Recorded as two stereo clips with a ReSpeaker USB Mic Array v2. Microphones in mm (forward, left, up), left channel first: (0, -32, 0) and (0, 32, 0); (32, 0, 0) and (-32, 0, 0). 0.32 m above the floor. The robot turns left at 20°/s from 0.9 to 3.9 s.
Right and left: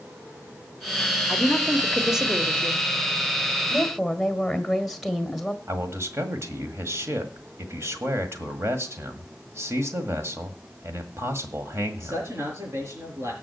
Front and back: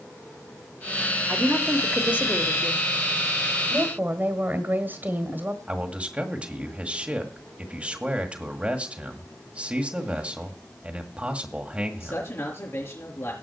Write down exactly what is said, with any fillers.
I do not think it could disagree with you. Therefore they were in great esteem as lovers. I will discover to you his ship, if you swear to arrest him, seize the vessel, and if possible hang him. Such an observation of life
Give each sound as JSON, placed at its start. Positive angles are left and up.
{"t": 1.3, "sound": "a woman speaking", "azimuth_deg": 170, "distance_m": 1.2}
{"t": 3.7, "sound": "a woman speaking", "azimuth_deg": -170, "distance_m": 1.5}
{"t": 5.7, "sound": "a man speaking", "azimuth_deg": 115, "distance_m": 1.8}
{"t": 12.0, "sound": "a man speaking", "azimuth_deg": 45, "distance_m": 5.5}